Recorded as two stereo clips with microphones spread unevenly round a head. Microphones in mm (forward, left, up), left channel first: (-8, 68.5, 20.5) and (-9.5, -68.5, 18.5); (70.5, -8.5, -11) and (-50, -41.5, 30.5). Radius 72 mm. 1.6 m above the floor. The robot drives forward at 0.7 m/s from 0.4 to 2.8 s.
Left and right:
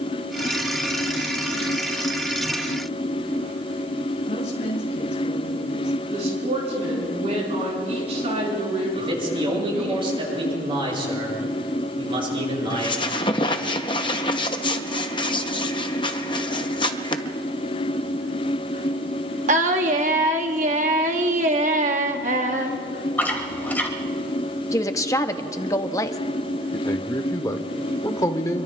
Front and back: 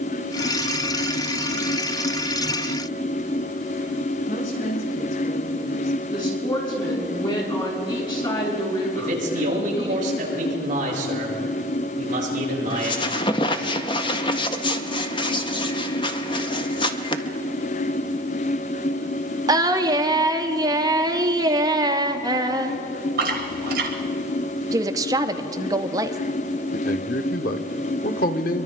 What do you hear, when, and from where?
4.3 s a woman speaking: 45° left, 5.5 m
6.1 s a woman speaking: 45° right, 7 m
8.9 s a man speaking: 145° right, 7.5 m
12.7 s a squeak: 75° left, 0.7 m
19.5 s singing: 120° right, 1.0 m
23.2 s chewing: 165° left, 1.8 m
24.7 s a woman speaking: 155° left, 0.7 m
26.7 s a man speaking: 20° left, 0.9 m